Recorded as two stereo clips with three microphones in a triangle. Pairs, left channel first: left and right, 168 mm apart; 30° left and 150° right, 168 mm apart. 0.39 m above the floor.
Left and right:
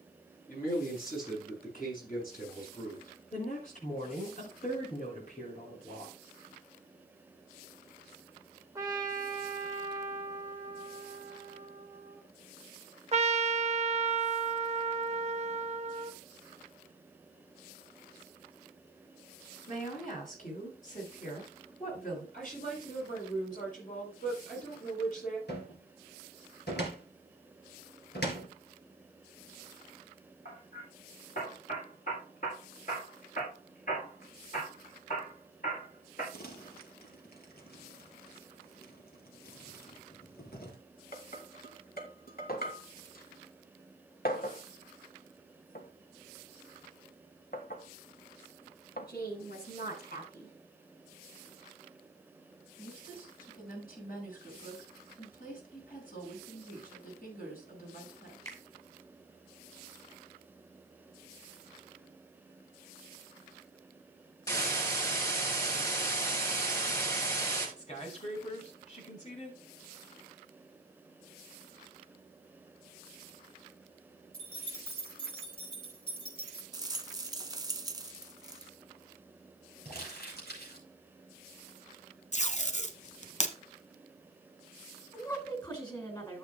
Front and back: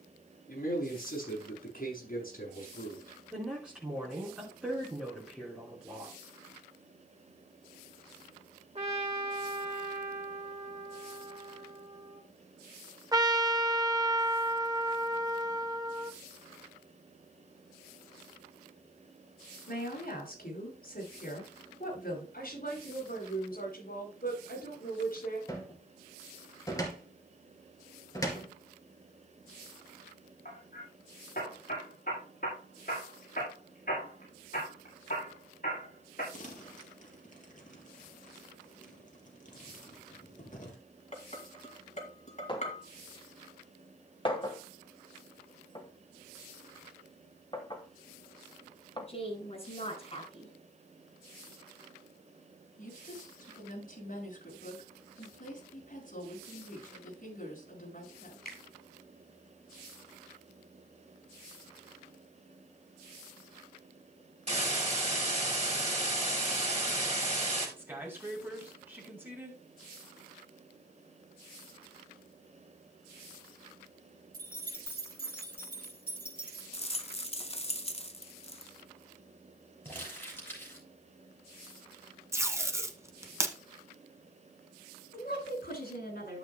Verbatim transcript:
He merely insisted that the case against him was proved. The next morning, a third note appeared on the block. May I ask you, said Pierre, what villa? I should like to know my rooms, Archibald, but I don't know which they... Jane was not happy. Eustace took an empty manuscript book and placed a pencil within reach of the fingers of the right hand. Skyscrapers, she conceded. In another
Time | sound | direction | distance
0.5 | a man speaking | 60° left | 7 m
3.3 | a woman speaking | 125° left | 4 m
8.8 | a trumpet | 150° right | 1.7 m
13.1 | a trumpet | 95° right | 0.6 m
19.7 | a woman speaking | 55° left | 6.5 m
22.3 | a woman speaking | 55° left | 7.5 m
25.5 | a cupboard door | 100° left | 2 m
30.4 | hammering | 55° left | 4.5 m
36.3 | crumpling | 70° left | 2 m
41.1 | dishes clattering | 70° left | 2 m
42.5 | a clink | 85° left | 1.3 m
49.0 | a woman speaking | 80° left | 4.5 m
52.8 | a woman speaking | 60° left | 5 m
58.5 | a finger snap | 20° left | 2.5 m
64.5 | a hiss | 160° left | 4 m
67.8 | a man speaking | 135° left | 3 m
74.3 | keys jangling | 145° left | 6 m
76.7 | a rattle | 25° right | 0.7 m
79.8 | crumpling | 105° left | 7 m
82.3 | tape being pulled | 135° left | 0.9 m
85.1 | a woman speaking | 25° left | 4 m